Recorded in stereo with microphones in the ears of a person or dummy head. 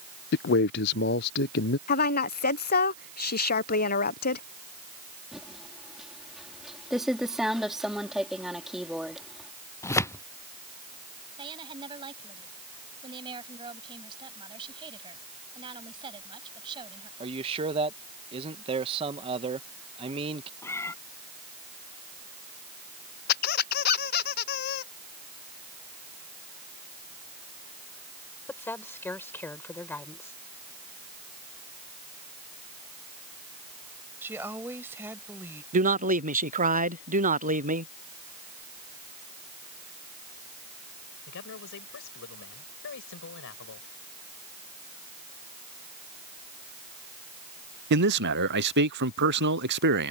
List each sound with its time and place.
0.3 s a man speaking: 50° left (ahead or behind)
1.9 s a woman speaking: 50° left (ahead or behind)
5.3 s typing on a keyboard: centre (ahead or behind)
9.8 s tearing paper: 15° left (ahead or behind)
11.4 s a woman speaking: 25° right (ahead or behind)
17.2 s a man speaking: 25° right (ahead or behind)
20.6 s a cat meowing: 15° left (ahead or behind)
23.3 s a squeak: 55° left (ahead or behind)
28.5 s a woman speaking: 10° left (ahead or behind)
34.2 s a woman speaking: 10° right (ahead or behind)
35.7 s a man speaking: 45° right (ahead or behind)
41.3 s a man speaking: 70° left (ahead or behind)
47.9 s a man speaking: 60° right (ahead or behind)